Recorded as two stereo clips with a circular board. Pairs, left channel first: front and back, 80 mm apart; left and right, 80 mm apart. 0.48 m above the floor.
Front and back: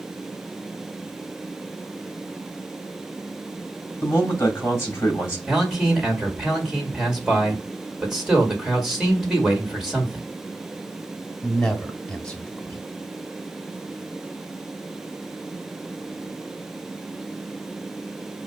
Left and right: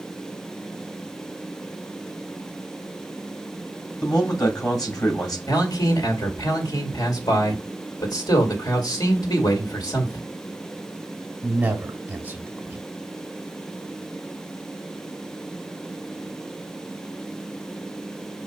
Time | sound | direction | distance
4.0 | a man speaking | 50° left | 2 m
5.5 | a man speaking | 95° left | 1.8 m
11.4 | a man speaking | 65° right | 1.0 m